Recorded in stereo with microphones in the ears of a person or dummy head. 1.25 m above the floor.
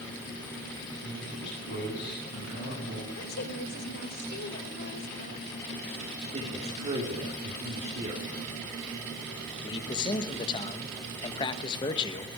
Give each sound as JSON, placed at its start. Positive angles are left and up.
{"t": 1.0, "sound": "a man speaking", "side_deg": 65, "distance_m": 8.5}
{"t": 3.1, "sound": "a woman speaking", "side_deg": 50, "distance_m": 1.4}
{"t": 6.3, "sound": "a man speaking", "side_deg": -30, "distance_m": 3.0}
{"t": 9.6, "sound": "a man speaking", "side_deg": 25, "distance_m": 1.1}